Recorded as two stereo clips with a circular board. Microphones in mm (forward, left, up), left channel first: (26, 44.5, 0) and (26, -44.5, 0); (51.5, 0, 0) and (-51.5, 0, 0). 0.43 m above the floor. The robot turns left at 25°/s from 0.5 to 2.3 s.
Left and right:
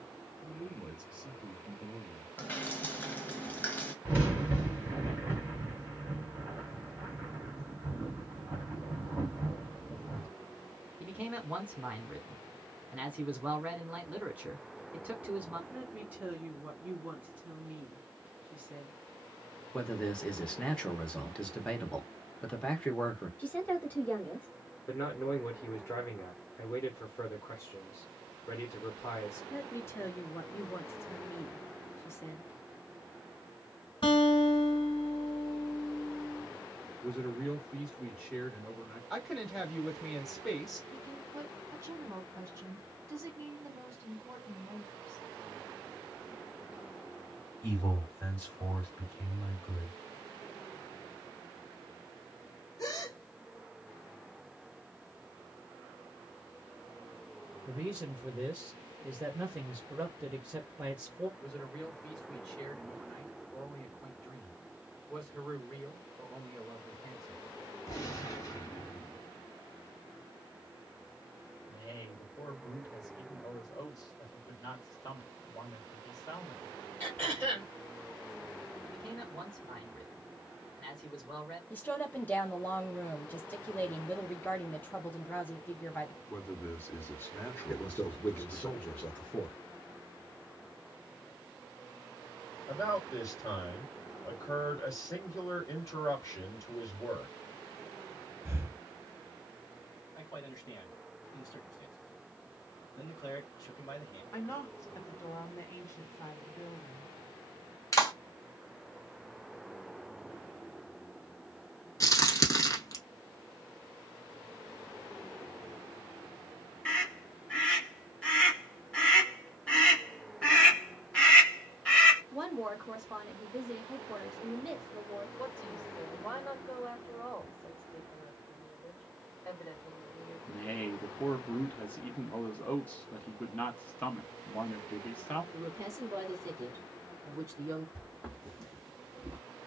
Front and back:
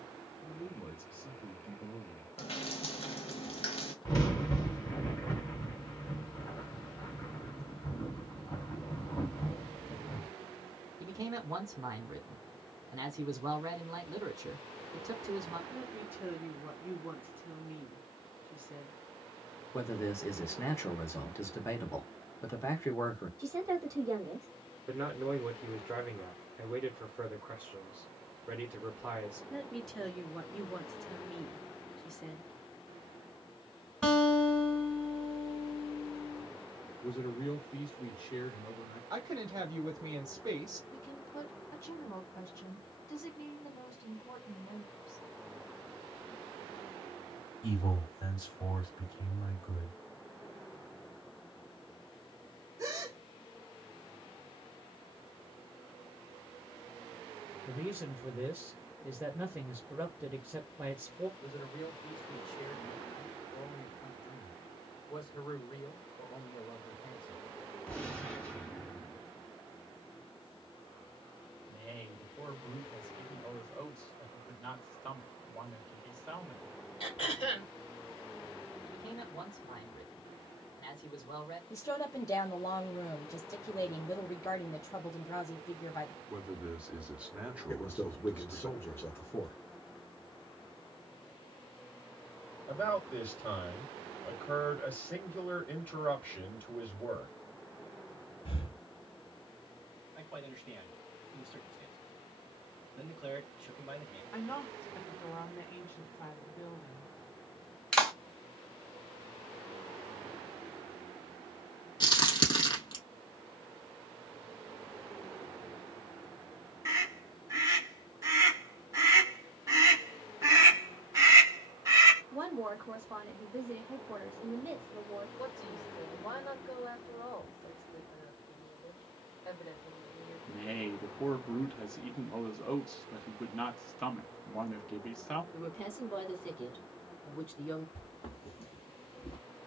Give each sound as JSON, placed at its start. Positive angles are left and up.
{"t": 0.4, "sound": "a man speaking", "azimuth_deg": -25, "distance_m": 1.4}
{"t": 2.4, "sound": "dripping", "azimuth_deg": 20, "distance_m": 0.8}
{"t": 4.0, "sound": "a crack", "azimuth_deg": -35, "distance_m": 1.8}
{"t": 11.0, "sound": "a man speaking", "azimuth_deg": -155, "distance_m": 1.0}
{"t": 15.7, "sound": "a woman speaking", "azimuth_deg": -140, "distance_m": 1.2}
{"t": 19.7, "sound": "a man speaking", "azimuth_deg": 25, "distance_m": 0.8}
{"t": 23.4, "sound": "a woman speaking", "azimuth_deg": 150, "distance_m": 0.9}
{"t": 24.9, "sound": "a man speaking", "azimuth_deg": 120, "distance_m": 1.0}
{"t": 29.5, "sound": "a woman speaking", "azimuth_deg": 85, "distance_m": 0.8}
{"t": 34.0, "sound": "a guitar", "azimuth_deg": 85, "distance_m": 1.4}
{"t": 37.0, "sound": "a man speaking", "azimuth_deg": 0, "distance_m": 1.9}
{"t": 39.1, "sound": "a woman speaking", "azimuth_deg": 180, "distance_m": 1.1}
{"t": 40.9, "sound": "a woman speaking", "azimuth_deg": -50, "distance_m": 1.7}
{"t": 47.6, "sound": "a man speaking", "azimuth_deg": 30, "distance_m": 1.9}
{"t": 52.8, "sound": "a gasp", "azimuth_deg": 125, "distance_m": 0.8}
{"t": 57.7, "sound": "a man speaking", "azimuth_deg": -135, "distance_m": 0.7}
{"t": 61.4, "sound": "a man speaking", "azimuth_deg": 15, "distance_m": 1.7}
{"t": 67.9, "sound": "a gunshot", "azimuth_deg": 75, "distance_m": 1.5}
{"t": 71.7, "sound": "a man speaking", "azimuth_deg": 80, "distance_m": 1.6}
{"t": 77.0, "sound": "throat clearing", "azimuth_deg": 25, "distance_m": 1.5}
{"t": 78.8, "sound": "a man speaking", "azimuth_deg": 15, "distance_m": 1.8}
{"t": 81.7, "sound": "a woman speaking", "azimuth_deg": 35, "distance_m": 0.9}
{"t": 86.3, "sound": "a man speaking", "azimuth_deg": 115, "distance_m": 0.9}
{"t": 87.7, "sound": "a man speaking", "azimuth_deg": 45, "distance_m": 0.8}
{"t": 92.7, "sound": "a man speaking", "azimuth_deg": 65, "distance_m": 1.8}
{"t": 98.5, "sound": "breathing", "azimuth_deg": -30, "distance_m": 0.6}
{"t": 100.2, "sound": "a man speaking", "azimuth_deg": 100, "distance_m": 1.5}
{"t": 104.3, "sound": "a woman speaking", "azimuth_deg": 60, "distance_m": 1.0}
{"t": 107.9, "sound": "a clap", "azimuth_deg": 75, "distance_m": 0.9}
{"t": 112.0, "sound": "a crack", "azimuth_deg": 40, "distance_m": 0.9}
{"t": 116.8, "sound": "a scream", "azimuth_deg": 160, "distance_m": 1.5}
{"t": 122.3, "sound": "a woman speaking", "azimuth_deg": -155, "distance_m": 0.9}
{"t": 125.4, "sound": "a woman speaking", "azimuth_deg": 25, "distance_m": 1.8}
{"t": 130.5, "sound": "a man speaking", "azimuth_deg": 70, "distance_m": 0.8}
{"t": 135.5, "sound": "a woman speaking", "azimuth_deg": -60, "distance_m": 1.3}
{"t": 137.9, "sound": "footsteps", "azimuth_deg": 20, "distance_m": 1.5}